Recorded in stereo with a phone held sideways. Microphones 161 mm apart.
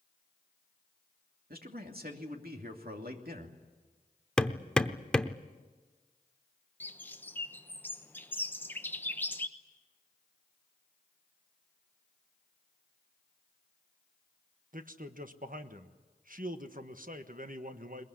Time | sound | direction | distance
1.5 | a man speaking | 70° right (ahead or behind) | 2.5 m
4.4 | hammering | 5° left (ahead or behind) | 0.8 m
6.8 | a bird | 10° left (ahead or behind) | 1.1 m
14.7 | a man speaking | 60° right (ahead or behind) | 1.3 m